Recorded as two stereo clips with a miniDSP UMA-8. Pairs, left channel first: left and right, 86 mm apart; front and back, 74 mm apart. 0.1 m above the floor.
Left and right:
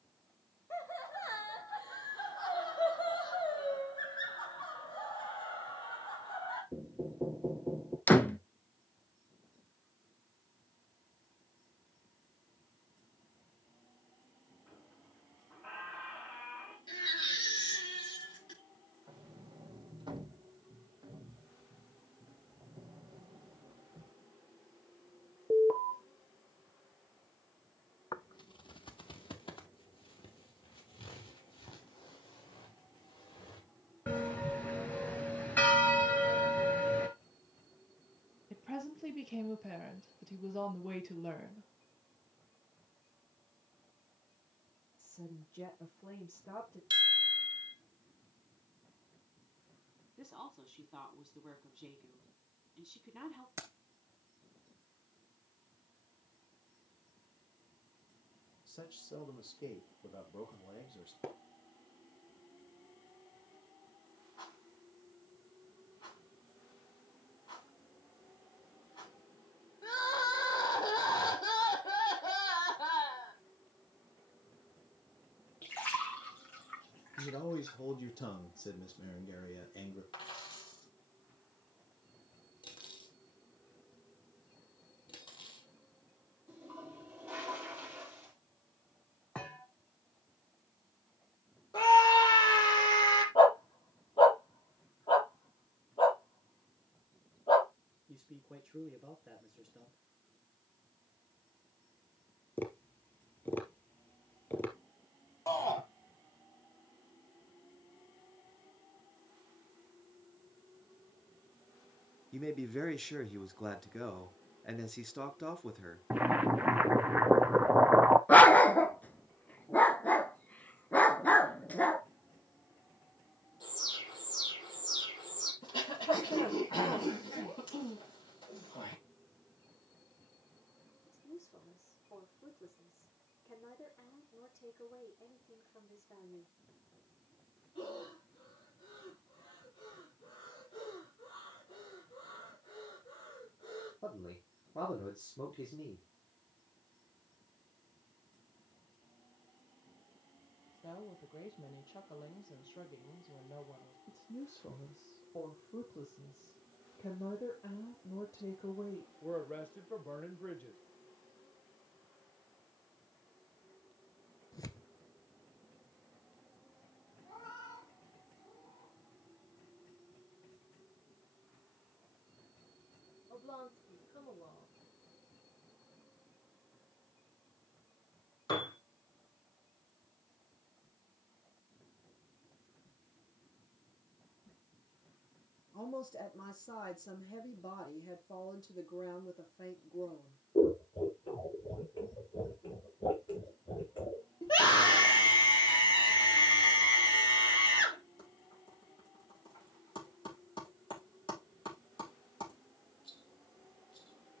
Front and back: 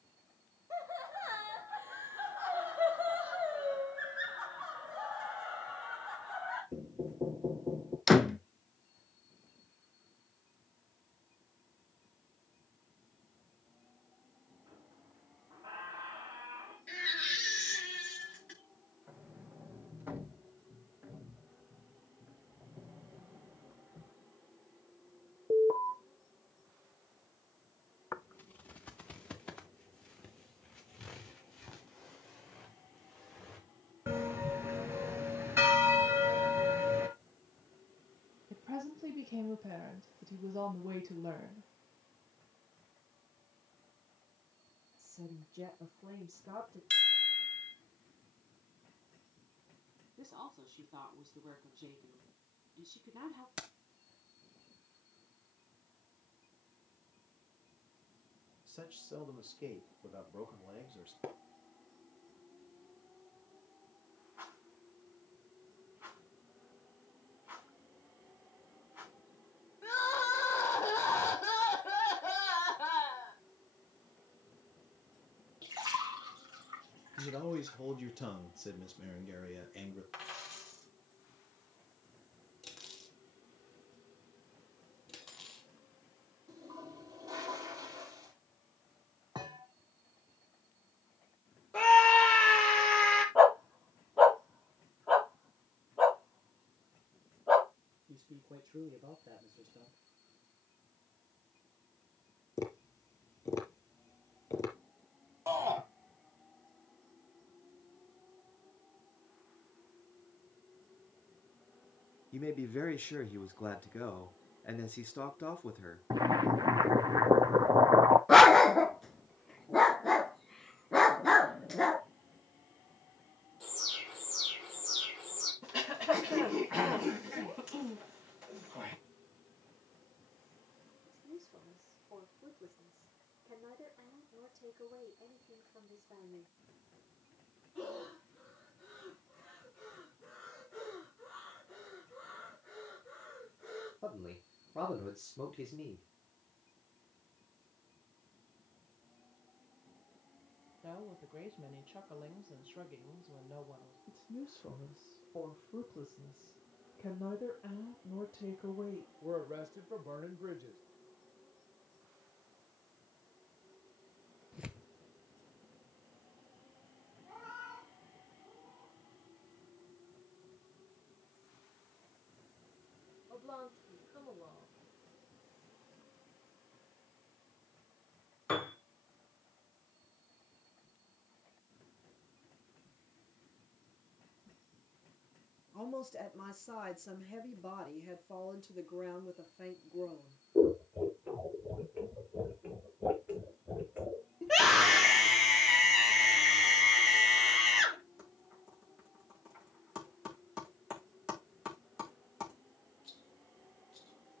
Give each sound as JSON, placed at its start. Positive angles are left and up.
{"t": 0.7, "sound": "laughter", "azimuth_deg": 145, "distance_m": 2.5}
{"t": 6.7, "sound": "knocking", "azimuth_deg": -160, "distance_m": 1.2}
{"t": 8.1, "sound": "a door slam", "azimuth_deg": 95, "distance_m": 0.8}
{"t": 14.7, "sound": "a squeak", "azimuth_deg": 165, "distance_m": 4.5}
{"t": 16.9, "sound": "a baby crying", "azimuth_deg": 75, "distance_m": 7.0}
{"t": 19.1, "sound": "a sliding door", "azimuth_deg": -115, "distance_m": 1.0}
{"t": 25.5, "sound": "an alarm", "azimuth_deg": 180, "distance_m": 1.3}
{"t": 28.1, "sound": "footsteps", "azimuth_deg": 55, "distance_m": 0.8}
{"t": 34.1, "sound": "a bell", "azimuth_deg": 150, "distance_m": 1.8}
{"t": 38.5, "sound": "a woman speaking", "azimuth_deg": -175, "distance_m": 2.0}
{"t": 45.0, "sound": "a woman speaking", "azimuth_deg": 155, "distance_m": 3.5}
{"t": 46.9, "sound": "a chime", "azimuth_deg": -75, "distance_m": 1.5}
{"t": 50.2, "sound": "a woman speaking", "azimuth_deg": -175, "distance_m": 5.0}
{"t": 53.6, "sound": "keys jangling", "azimuth_deg": -115, "distance_m": 0.9}
{"t": 58.7, "sound": "a man speaking", "azimuth_deg": 110, "distance_m": 4.0}
{"t": 61.2, "sound": "a splash", "azimuth_deg": 135, "distance_m": 1.9}
{"t": 64.4, "sound": "a rattle", "azimuth_deg": 115, "distance_m": 7.5}
{"t": 69.8, "sound": "crying", "azimuth_deg": 55, "distance_m": 1.6}
{"t": 75.6, "sound": "a splash", "azimuth_deg": 160, "distance_m": 3.0}
{"t": 77.2, "sound": "a man speaking", "azimuth_deg": 100, "distance_m": 2.0}
{"t": 80.1, "sound": "a dropped coin", "azimuth_deg": 95, "distance_m": 8.0}
{"t": 82.6, "sound": "cutlery clinking", "azimuth_deg": 85, "distance_m": 2.0}
{"t": 86.5, "sound": "a toilet flushing", "azimuth_deg": -160, "distance_m": 2.5}
{"t": 89.3, "sound": "a thud", "azimuth_deg": 170, "distance_m": 2.5}
{"t": 91.7, "sound": "a scream", "azimuth_deg": 75, "distance_m": 3.0}
{"t": 93.3, "sound": "a dog barking", "azimuth_deg": 95, "distance_m": 7.5}
{"t": 98.1, "sound": "a man speaking", "azimuth_deg": -170, "distance_m": 4.5}
{"t": 102.6, "sound": "tapping", "azimuth_deg": 30, "distance_m": 1.7}
{"t": 105.5, "sound": "a shout", "azimuth_deg": 140, "distance_m": 2.5}
{"t": 112.3, "sound": "a man speaking", "azimuth_deg": 10, "distance_m": 1.2}
{"t": 116.1, "sound": "boiling", "azimuth_deg": -165, "distance_m": 0.6}
{"t": 118.3, "sound": "a dog barking", "azimuth_deg": 80, "distance_m": 0.6}
{"t": 123.6, "sound": "an alarm", "azimuth_deg": 85, "distance_m": 5.0}
{"t": 125.6, "sound": "throat clearing", "azimuth_deg": 105, "distance_m": 8.0}
{"t": 131.1, "sound": "a woman speaking", "azimuth_deg": 145, "distance_m": 5.0}
{"t": 137.8, "sound": "breathing", "azimuth_deg": 80, "distance_m": 6.0}
{"t": 144.0, "sound": "a man speaking", "azimuth_deg": 80, "distance_m": 2.5}
{"t": 150.8, "sound": "a woman speaking", "azimuth_deg": 110, "distance_m": 2.5}
{"t": 154.1, "sound": "a woman speaking", "azimuth_deg": 55, "distance_m": 2.0}
{"t": 159.2, "sound": "a man speaking", "azimuth_deg": 160, "distance_m": 2.5}
{"t": 164.5, "sound": "tearing paper", "azimuth_deg": 110, "distance_m": 0.5}
{"t": 167.2, "sound": "a cat meowing", "azimuth_deg": 105, "distance_m": 5.0}
{"t": 173.3, "sound": "a woman speaking", "azimuth_deg": 95, "distance_m": 6.0}
{"t": 178.5, "sound": "a piano", "azimuth_deg": 70, "distance_m": 3.0}
{"t": 180.8, "sound": "a whoosh", "azimuth_deg": 115, "distance_m": 7.5}
{"t": 185.7, "sound": "a woman speaking", "azimuth_deg": 85, "distance_m": 2.0}
{"t": 190.6, "sound": "scissors", "azimuth_deg": 110, "distance_m": 3.0}
{"t": 194.4, "sound": "a scream", "azimuth_deg": 90, "distance_m": 3.0}
{"t": 198.2, "sound": "typing on a keyboard", "azimuth_deg": 100, "distance_m": 8.0}
{"t": 203.0, "sound": "a rattle", "azimuth_deg": 85, "distance_m": 7.5}